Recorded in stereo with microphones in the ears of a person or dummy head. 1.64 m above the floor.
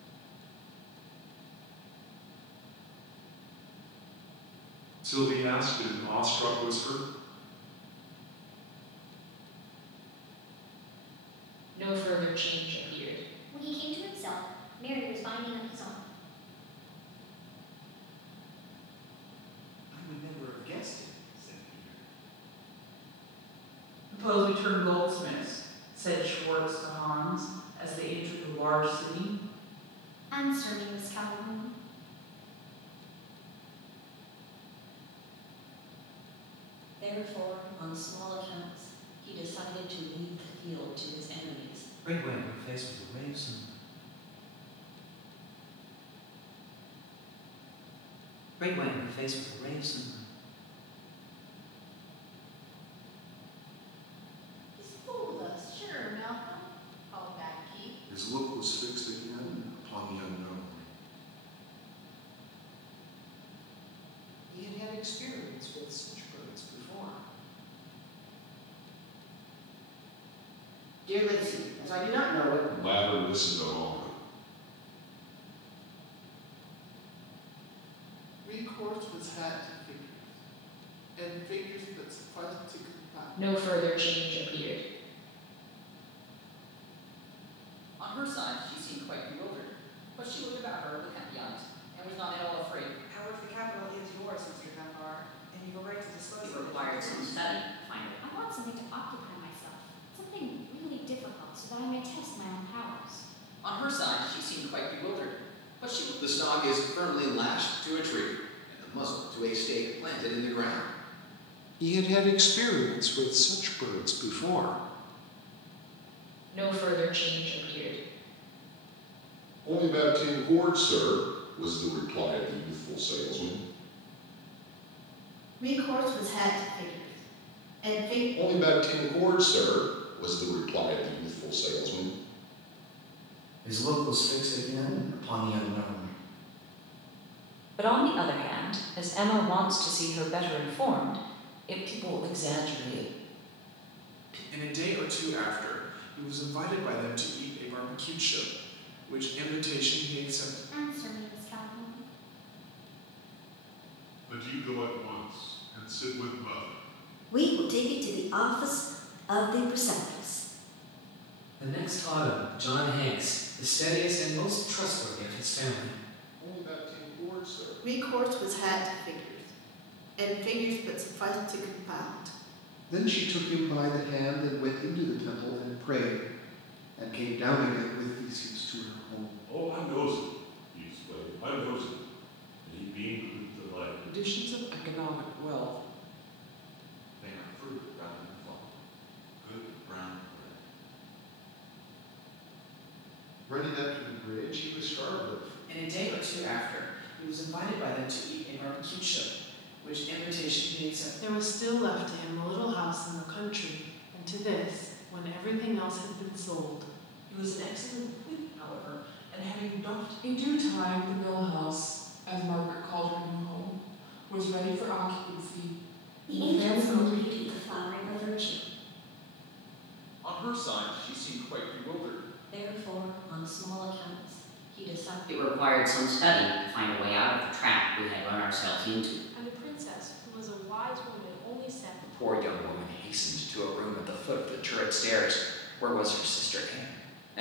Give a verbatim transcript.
Sylvie asked in an awestruck whisper. No further change appeared. When he came to himself, Mary was binding on his arm. I would never have guessed it, said Peter. Suppose we turn goldsmiths, said Schwartz to Hans as they entered the large city. Answer me, Miss Calhoun. Therefore, on small accounts, he decided to leave the field to his enemies. Right when her face was erased and... Right when her face was erased and... He's fooled us, sure, Malcolm. Called back Keith. His look was fixed again upon the unknown. He had had experience with such birds before. Dear Lacey, as I do not know it... Lather listened to all of it. Recourse was had to figures, and figures that sufficed to comply. No further change appeared. On her side, she seemed quite bewildered, but she looked about her with happy eyes, and was not at all afraid. However, the capital is yours, Mister Dunbar, and you have a right to dispose of it. Required some study, finally. I want something to occupy myself, something really difficult, so that I may test my own powers. On her side, she seemed quite bewildered, but she... The stock is firmly lashed to a tree, and the muzzle to a stake planted in the ground. He had had experience with such birds before. No further change appeared. Only about ten cords, sir, was the reply of the youthful salesman. Recourse was had to figures, and fig- Only about ten cords, sir, was the reply of the youthful salesman. His look was fixed again upon the unknown. But on the other hand, as Emma wants to see her better informed, if people exaggerate. And a day or two after, he was invited by them to eat a barbecue chip, which invitation he accepted. Answer me, Miss Calhoun. But you go at once and sit with Mother. We will take it to the office of the preceptress. The next autumn, John Hanks, the steadiest and most trustworthy of his family. Only about ten cords, sir. Recourse was had to figures, and figures but sufficed to confound. Then she took him by the hand and went into the temple and prayed, and came down again with Theseus to her home. Oh, I knows it, he explained. I knows it. And he beamed with delight. Conditions of economic wealth. They are fruit rather than flour. Good brown bread. Running up to the bridge, he was startled. And a day or two after, he was invited by them to eat a barbecue chip, which invitation he accepted. There was still left to him a little house in the country, and to this, when everything else had been sold. He was an excellent whip, however, and having doffed in due time the mill house, as Margaret called her new home, was ready for occupancy. The angels believed the flowering of virtue. On her side, she seemed quite bewildered. Therefore, on small accounts, he decided it required some study to find a way out of the trap we had run ourselves into. And the princess, who was a wise woman, only said, the poor young woman hastened to a room at the foot of the turret stairs, where was her sister Anne.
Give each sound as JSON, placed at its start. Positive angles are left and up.
{"t": 5.0, "sound": "a man speaking", "side_deg": -50, "distance_m": 1.0}
{"t": 11.8, "sound": "a woman speaking", "side_deg": -55, "distance_m": 0.6}
{"t": 13.5, "sound": "a woman speaking", "side_deg": 0, "distance_m": 1.2}
{"t": 19.9, "sound": "a man speaking", "side_deg": 40, "distance_m": 1.1}
{"t": 24.1, "sound": "a woman speaking", "side_deg": -45, "distance_m": 1.5}
{"t": 30.3, "sound": "a woman speaking", "side_deg": 80, "distance_m": 1.1}
{"t": 37.0, "sound": "a woman speaking", "side_deg": -35, "distance_m": 1.6}
{"t": 42.0, "sound": "a man speaking", "side_deg": -30, "distance_m": 1.8}
{"t": 48.6, "sound": "a man speaking", "side_deg": 65, "distance_m": 0.8}
{"t": 54.8, "sound": "a woman speaking", "side_deg": -10, "distance_m": 1.0}
{"t": 58.1, "sound": "a man speaking", "side_deg": -80, "distance_m": 1.2}
{"t": 64.5, "sound": "a woman speaking", "side_deg": 45, "distance_m": 0.9}
{"t": 71.1, "sound": "a man speaking", "side_deg": -35, "distance_m": 1.0}
{"t": 72.7, "sound": "a man speaking", "side_deg": 60, "distance_m": 1.8}
{"t": 78.5, "sound": "a woman speaking", "side_deg": 45, "distance_m": 0.7}
{"t": 83.4, "sound": "a woman speaking", "side_deg": 20, "distance_m": 0.6}
{"t": 88.0, "sound": "a man speaking", "side_deg": -20, "distance_m": 0.6}
{"t": 93.1, "sound": "a woman speaking", "side_deg": 70, "distance_m": 1.1}
{"t": 96.4, "sound": "a man speaking", "side_deg": 80, "distance_m": 1.0}
{"t": 98.2, "sound": "a woman speaking", "side_deg": 65, "distance_m": 1.1}
{"t": 103.6, "sound": "a man speaking", "side_deg": 65, "distance_m": 0.8}
{"t": 106.2, "sound": "a man speaking", "side_deg": 55, "distance_m": 1.0}
{"t": 111.8, "sound": "a woman speaking", "side_deg": 60, "distance_m": 0.5}
{"t": 116.5, "sound": "a woman speaking", "side_deg": -10, "distance_m": 1.4}
{"t": 119.7, "sound": "a man speaking", "side_deg": -50, "distance_m": 1.5}
{"t": 125.6, "sound": "a woman speaking", "side_deg": -25, "distance_m": 1.9}
{"t": 128.3, "sound": "a man speaking", "side_deg": 50, "distance_m": 0.8}
{"t": 133.6, "sound": "a man speaking", "side_deg": -20, "distance_m": 1.7}
{"t": 137.8, "sound": "a woman speaking", "side_deg": 10, "distance_m": 0.6}
{"t": 141.9, "sound": "a woman speaking", "side_deg": -5, "distance_m": 0.5}
{"t": 144.5, "sound": "a man speaking", "side_deg": -65, "distance_m": 0.8}
{"t": 150.7, "sound": "a woman speaking", "side_deg": 25, "distance_m": 0.7}
{"t": 154.3, "sound": "a man speaking", "side_deg": 65, "distance_m": 1.4}
{"t": 157.3, "sound": "a woman speaking", "side_deg": 85, "distance_m": 0.8}
{"t": 161.6, "sound": "a man speaking", "side_deg": 65, "distance_m": 1.5}
{"t": 166.4, "sound": "a man speaking", "side_deg": 65, "distance_m": 1.2}
{"t": 167.8, "sound": "a woman speaking", "side_deg": -80, "distance_m": 0.7}
{"t": 172.9, "sound": "a man speaking", "side_deg": 55, "distance_m": 0.6}
{"t": 179.5, "sound": "a man speaking", "side_deg": 40, "distance_m": 1.4}
{"t": 184.1, "sound": "a woman speaking", "side_deg": -55, "distance_m": 0.6}
{"t": 187.2, "sound": "a man speaking", "side_deg": -20, "distance_m": 1.6}
{"t": 193.5, "sound": "a man speaking", "side_deg": 65, "distance_m": 1.6}
{"t": 195.7, "sound": "a man speaking", "side_deg": 55, "distance_m": 1.5}
{"t": 201.2, "sound": "a woman speaking", "side_deg": 50, "distance_m": 0.7}
{"t": 207.3, "sound": "a woman speaking", "side_deg": -5, "distance_m": 1.5}
{"t": 210.2, "sound": "a woman speaking", "side_deg": 45, "distance_m": 1.4}
{"t": 216.3, "sound": "a woman speaking", "side_deg": -15, "distance_m": 1.4}
{"t": 220.2, "sound": "a man speaking", "side_deg": 25, "distance_m": 0.9}
{"t": 222.5, "sound": "a woman speaking", "side_deg": 5, "distance_m": 1.1}
{"t": 225.3, "sound": "a man speaking", "side_deg": -55, "distance_m": 1.4}
{"t": 229.3, "sound": "a woman speaking", "side_deg": -70, "distance_m": 0.8}
{"t": 232.0, "sound": "a man speaking", "side_deg": 50, "distance_m": 0.5}